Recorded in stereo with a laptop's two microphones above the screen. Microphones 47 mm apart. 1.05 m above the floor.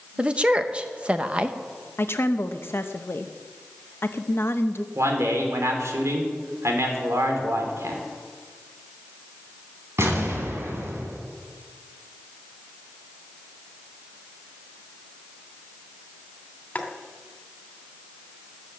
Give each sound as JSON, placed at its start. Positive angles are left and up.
{"t": 0.2, "sound": "a woman speaking", "side_deg": -20, "distance_m": 0.8}
{"t": 2.0, "sound": "a woman speaking", "side_deg": 55, "distance_m": 0.9}
{"t": 5.0, "sound": "a man speaking", "side_deg": -75, "distance_m": 3.5}
{"t": 10.0, "sound": "an explosion", "side_deg": -60, "distance_m": 4.0}
{"t": 16.8, "sound": "boiling", "side_deg": 30, "distance_m": 2.5}